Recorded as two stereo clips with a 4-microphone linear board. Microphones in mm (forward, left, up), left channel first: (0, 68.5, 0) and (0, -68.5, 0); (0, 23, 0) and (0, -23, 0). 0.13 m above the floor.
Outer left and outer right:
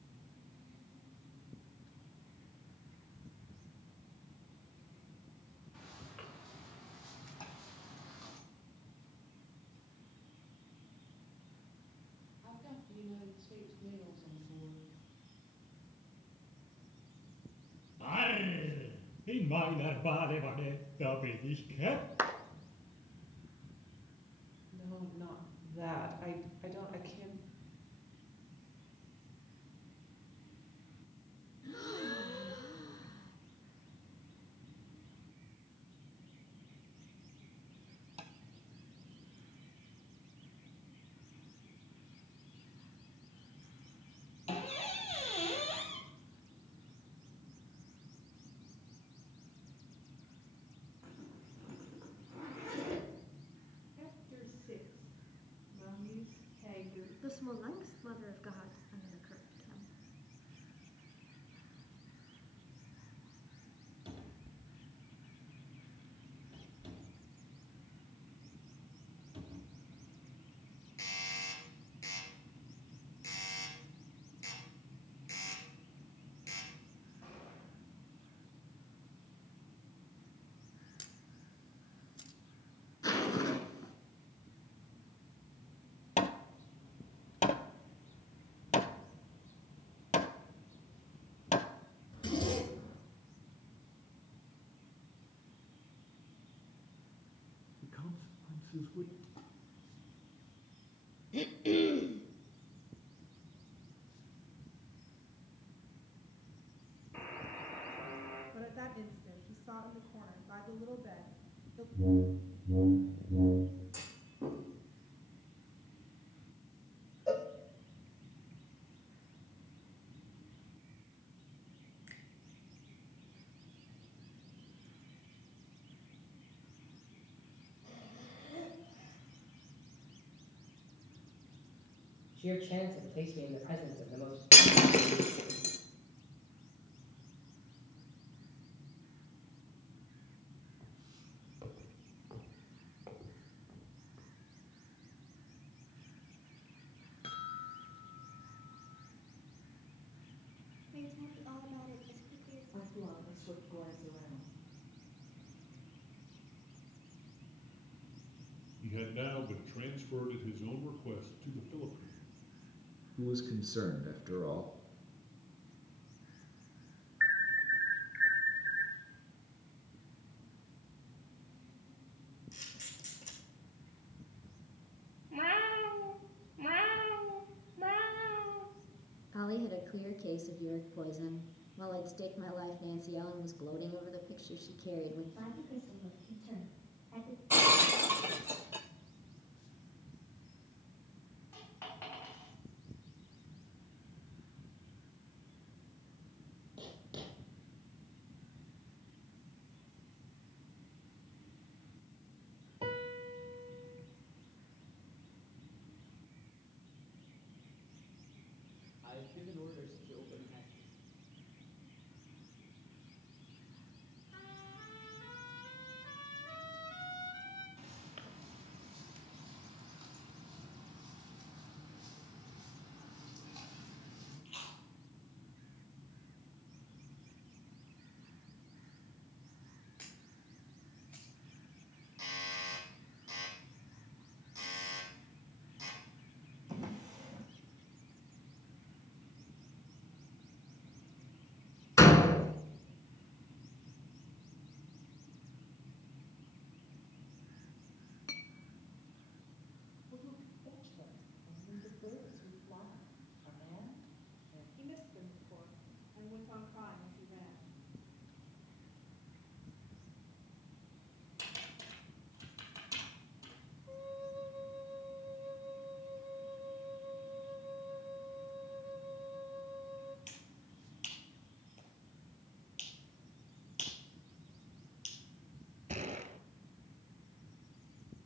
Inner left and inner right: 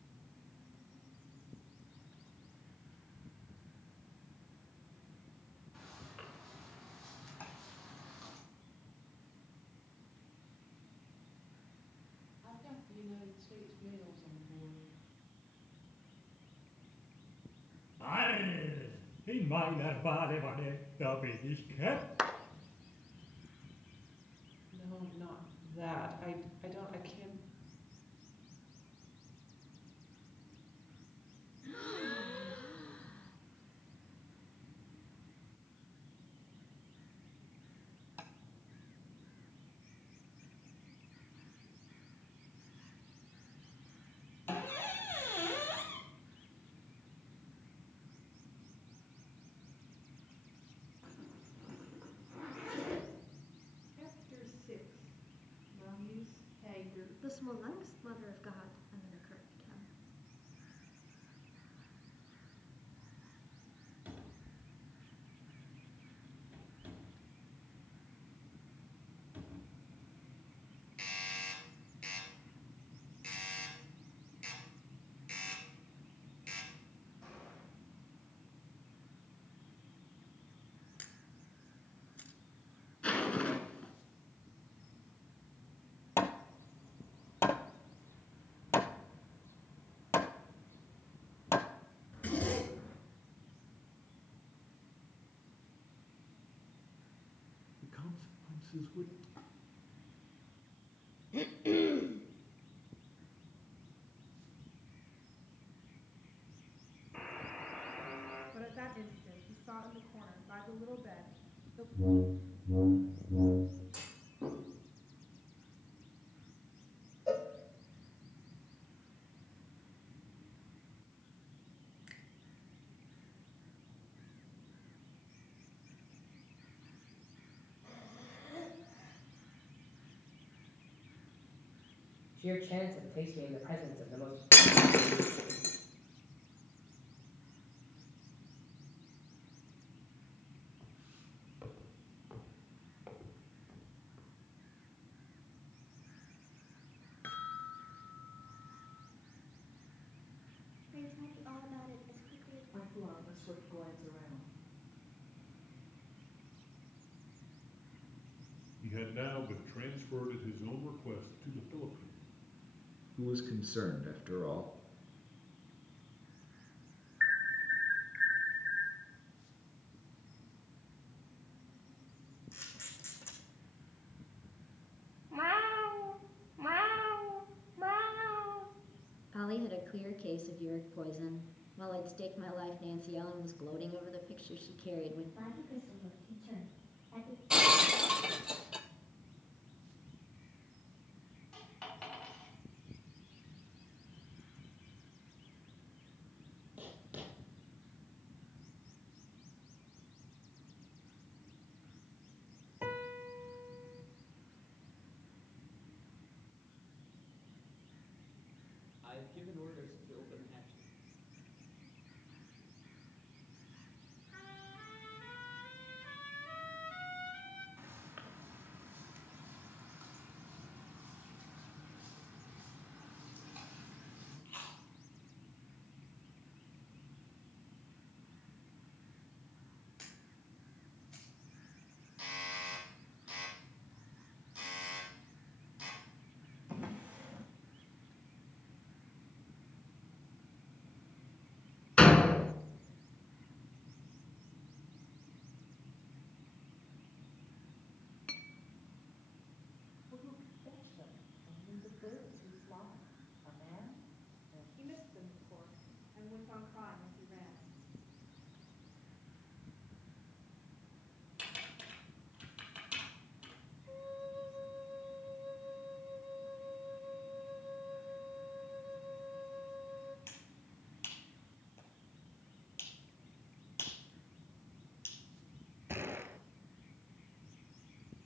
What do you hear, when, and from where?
5.7 s footsteps: 5° left (ahead or behind), 8 m
7.4 s tapping: 35° left (ahead or behind), 2 m
12.4 s a woman speaking: 5° right (ahead or behind), 4 m
18.0 s singing: 60° left (ahead or behind), 1.3 m
22.2 s a clap: 15° right (ahead or behind), 1.0 m
24.7 s a woman speaking: 10° right (ahead or behind), 2.5 m
31.6 s a gasp: 30° left (ahead or behind), 0.7 m
38.2 s tapping: 50° right (ahead or behind), 0.9 m
44.5 s a squeak: 55° left (ahead or behind), 1.5 m
51.0 s a zipper: 20° right (ahead or behind), 6.5 m
54.0 s a woman speaking: 15° right (ahead or behind), 3.5 m
57.2 s a woman speaking: 5° right (ahead or behind), 1.4 m
64.0 s a cupboard door: 35° right (ahead or behind), 1.8 m
71.0 s a doorbell: 25° left (ahead or behind), 2.5 m
77.2 s a gunshot: 15° left (ahead or behind), 6 m
81.0 s a camera shutter: 35° left (ahead or behind), 0.8 m
83.0 s a zipper: 25° left (ahead or behind), 1.5 m
86.2 s hammering: 70° left (ahead or behind), 0.7 m
92.1 s a zipper: 35° left (ahead or behind), 1.6 m
97.8 s a man speaking: 15° left (ahead or behind), 1.2 m
99.3 s a splash: 45° left (ahead or behind), 2 m
101.3 s throat clearing: 65° left (ahead or behind), 0.9 m
107.1 s a buzzer: 15° left (ahead or behind), 3 m
108.5 s a woman speaking: 25° right (ahead or behind), 1.6 m
112.0 s a whoosh: 70° right (ahead or behind), 1.0 m
113.9 s a clunk: 20° right (ahead or behind), 7 m
117.3 s a cowbell: 5° left (ahead or behind), 1.8 m
122.1 s a finger snap: 15° right (ahead or behind), 1.6 m
127.8 s breathing: 70° left (ahead or behind), 3.5 m
132.4 s a man speaking: 60° left (ahead or behind), 3 m
134.5 s breaking glass: 60° left (ahead or behind), 1.3 m
140.8 s footsteps: 30° right (ahead or behind), 5 m; by 144.3 s 10° right (ahead or behind), 2.5 m
147.2 s a chime: 45° left (ahead or behind), 1.2 m
150.9 s a woman speaking: 50° right (ahead or behind), 2 m
152.7 s a woman speaking: 20° left (ahead or behind), 3 m
158.8 s a man speaking: 55° left (ahead or behind), 2.5 m
163.2 s a man speaking: 30° right (ahead or behind), 1.2 m
167.2 s an alarm: 10° right (ahead or behind), 2.5 m
172.5 s a camera shutter: 65° left (ahead or behind), 3.5 m
175.3 s a cat meowing: 85° right, 1.4 m
179.3 s a woman speaking: 25° left (ahead or behind), 1.3 m
185.3 s a woman speaking: centre (ahead or behind), 7 m
187.5 s breaking glass: 15° right (ahead or behind), 1.0 m
191.5 s a dropped coin: 15° left (ahead or behind), 6 m
196.8 s writing: 35° right (ahead or behind), 2.5 m
202.8 s a piano: 45° right (ahead or behind), 0.8 m
209.0 s a man speaking: 20° right (ahead or behind), 3.5 m
214.3 s a trumpet: 30° left (ahead or behind), 2 m
217.8 s footsteps: 50° right (ahead or behind), 2.5 m; by 224.3 s 30° right (ahead or behind), 6.5 m
224.4 s chewing: 50° left (ahead or behind), 3 m
230.0 s a camera shutter: 10° left (ahead or behind), 4 m
232.2 s a doorbell: 25° right (ahead or behind), 7 m
236.7 s a drawer: 30° right (ahead or behind), 2.5 m
242.0 s a door slam: 25° left (ahead or behind), 0.9 m
248.3 s a clink: 25° left (ahead or behind), 0.8 m
250.1 s a woman speaking: 70° left (ahead or behind), 4.5 m
254.8 s a woman speaking: 45° right (ahead or behind), 3 m
261.4 s typing on a keyboard: 25° right (ahead or behind), 4 m
263.9 s a flute: 10° right (ahead or behind), 1.3 m
270.3 s a finger snap: 65° left (ahead or behind), 3 m
275.9 s a gunshot: 65° right (ahead or behind), 0.5 m